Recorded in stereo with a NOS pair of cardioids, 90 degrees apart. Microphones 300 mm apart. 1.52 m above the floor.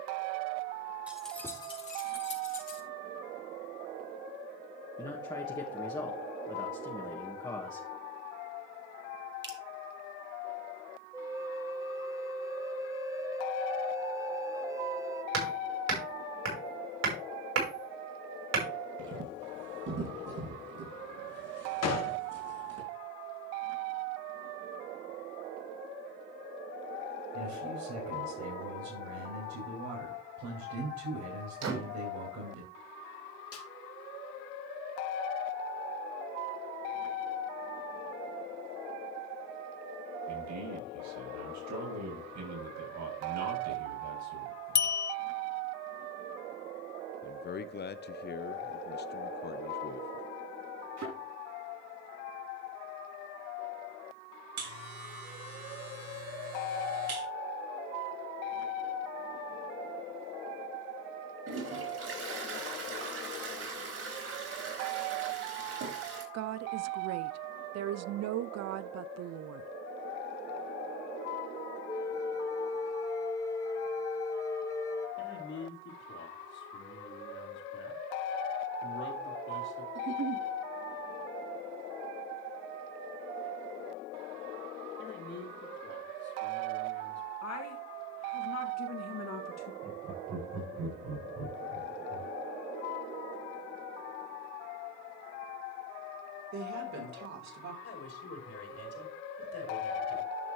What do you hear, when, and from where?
1.1 s keys jangling: 5° right, 2.5 m; by 2.8 s 55° left, 3 m
5.0 s a man speaking: 15° left, 1.8 m
9.4 s dripping: 35° right, 2 m
11.1 s a flute: 10° right, 0.6 m
15.3 s hammering: 60° right, 5 m
19.0 s footsteps: 60° right, 5.5 m
21.8 s a gunshot: 60° left, 1.6 m
27.3 s a man speaking: 65° right, 6 m
31.6 s a door slam: 60° right, 5 m
33.5 s a snare drum: 55° left, 2 m
40.3 s a man speaking: 70° right, 7 m
44.8 s a bell: 35° left, 0.6 m
47.2 s a man speaking: 35° left, 0.7 m
51.0 s a thud: 65° right, 6.5 m
54.6 s a buzzer: 70° right, 4 m
61.5 s a toilet flushing: 50° right, 4 m
66.3 s a woman speaking: 60° right, 0.5 m
71.9 s a flute: 10° left, 0.9 m
75.2 s a man speaking: 55° left, 3.5 m
80.0 s a giggle: 40° right, 0.8 m
85.0 s a man speaking: 35° left, 3 m
87.4 s a woman speaking: 60° left, 2.5 m
89.8 s laughter: 65° right, 6.5 m
96.5 s a woman speaking: 65° right, 4 m
97.8 s a man speaking: 50° left, 4 m